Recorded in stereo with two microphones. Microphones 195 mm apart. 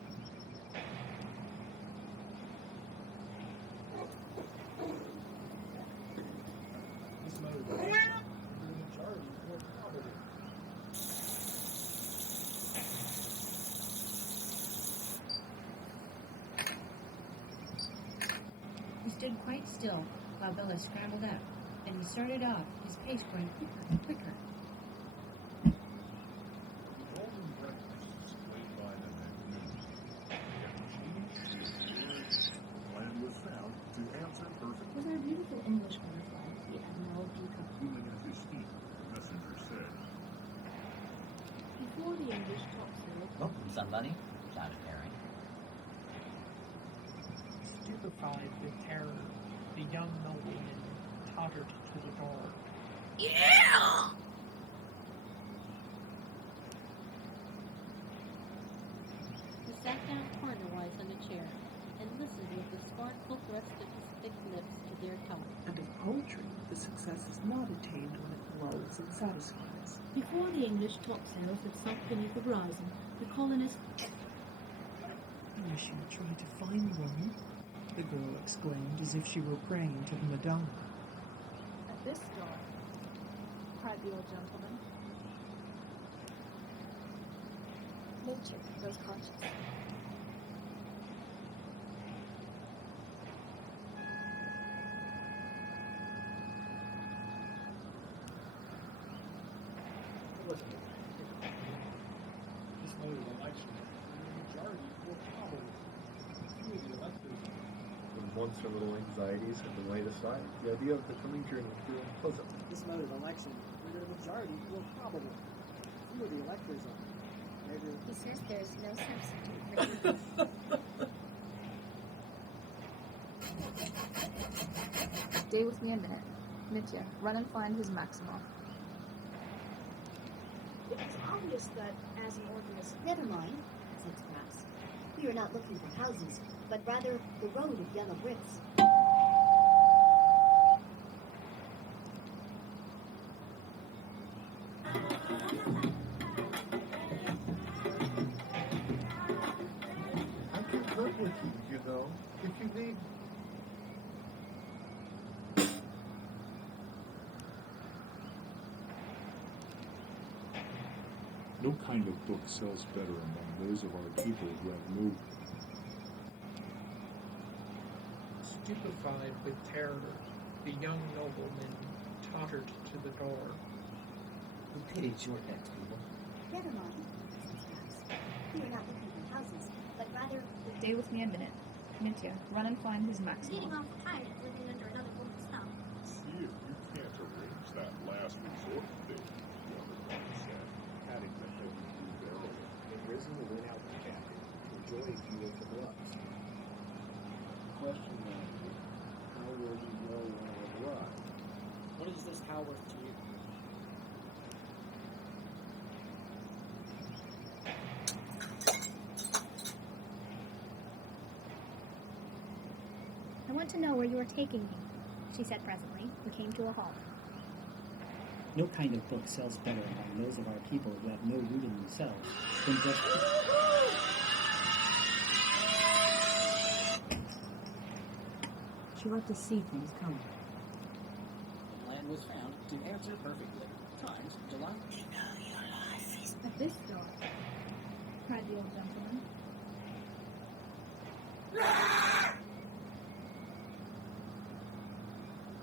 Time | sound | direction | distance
3.9 | a cat meowing | 50° right (ahead or behind) | 1.9 m
7.2 | a man speaking | 35° right (ahead or behind) | 1.4 m
10.9 | a running tap | 30° right (ahead or behind) | 0.5 m
15.3 | a camera shutter | 50° left (ahead or behind) | 0.6 m
19.0 | a woman speaking | 45° left (ahead or behind) | 0.8 m
23.9 | a whoosh | 35° left (ahead or behind) | 0.7 m
26.8 | a man speaking | 80° right | 2.5 m
31.4 | a bird | 40° right (ahead or behind) | 2.0 m
32.7 | a man speaking | 15° right (ahead or behind) | 1.0 m
34.9 | a woman speaking | 70° right (ahead or behind) | 2.0 m
37.7 | a man speaking | 15° right (ahead or behind) | 1.3 m
41.8 | a woman speaking | 70° right (ahead or behind) | 2 m
43.4 | a man speaking | 35° right (ahead or behind) | 1.9 m
47.6 | a woman speaking | 40° right (ahead or behind) | 1.6 m
53.2 | a shout | 80° right | 0.7 m
59.7 | a woman speaking | 25° left (ahead or behind) | 0.5 m
65.7 | a woman speaking | 50° right (ahead or behind) | 1.1 m
70.2 | a woman speaking | 75° right (ahead or behind) | 1.0 m
74.0 | laughter | 40° right (ahead or behind) | 1.3 m
75.6 | a woman speaking | 40° right (ahead or behind) | 0.6 m
81.9 | a woman speaking | 20° right (ahead or behind) | 0.7 m
88.2 | a woman speaking | 20° right (ahead or behind) | 1.1 m
94.0 | a flute | 60° right (ahead or behind) | 1.2 m
100.4 | a man speaking | 65° right (ahead or behind) | 2 m
102.8 | a man speaking | 25° right (ahead or behind) | 1.4 m
108.2 | a man speaking | 75° right (ahead or behind) | 1.0 m
112.7 | a man speaking | 15° left (ahead or behind) | 0.7 m
118.1 | a woman speaking | 50° right (ahead or behind) | 0.8 m
119.8 | a giggle | 75° right (ahead or behind) | 1.9 m
123.4 | sawing | 45° right (ahead or behind) | 1.4 m
125.5 | a woman speaking | 20° right (ahead or behind) | 0.6 m
130.9 | a woman speaking | 60° right (ahead or behind) | 2 m
133.0 | a woman speaking | 40° right (ahead or behind) | 1.3 m
138.8 | a guitar | 30° right (ahead or behind) | 0.7 m
144.8 | singing | 75° right (ahead or behind) | 1.7 m
150.5 | a man speaking | 75° right (ahead or behind) | 2 m
155.6 | a snare drum | 70° right (ahead or behind) | 1.1 m
161.6 | a man speaking | 25° right (ahead or behind) | 0.8 m
164.2 | a clink | 85° right | 1.8 m
168.4 | a woman speaking | 65° right (ahead or behind) | 1.6 m
174.7 | a man speaking | 60° right (ahead or behind) | 1.4 m
176.5 | a woman speaking | 35° right (ahead or behind) | 2.5 m
180.8 | a woman speaking | 40° right (ahead or behind) | 0.8 m
183.4 | a woman speaking | 65° right (ahead or behind) | 2.5 m
186.1 | a man speaking | 60° right (ahead or behind) | 1.7 m
192.8 | a man speaking | 45° right (ahead or behind) | 1.3 m
197.7 | a man speaking | 25° right (ahead or behind) | 0.8 m
202.0 | a man speaking | 30° left (ahead or behind) | 0.8 m
208.1 | breaking glass | 60° right (ahead or behind) | 2 m
213.5 | a woman speaking | 45° right (ahead or behind) | 0.5 m
218.6 | a man speaking | 40° right (ahead or behind) | 0.8 m
222.2 | a splash | 75° right (ahead or behind) | 1.3 m
227.1 | a thud | 40° left (ahead or behind) | 0.5 m
228.9 | a woman speaking | 10° right (ahead or behind) | 1.0 m
231.7 | a man speaking | 30° left (ahead or behind) | 0.8 m
234.9 | whispering | 35° right (ahead or behind) | 1.0 m
236.4 | a woman speaking | 55° right (ahead or behind) | 0.8 m
241.5 | a scream | 60° right (ahead or behind) | 1.4 m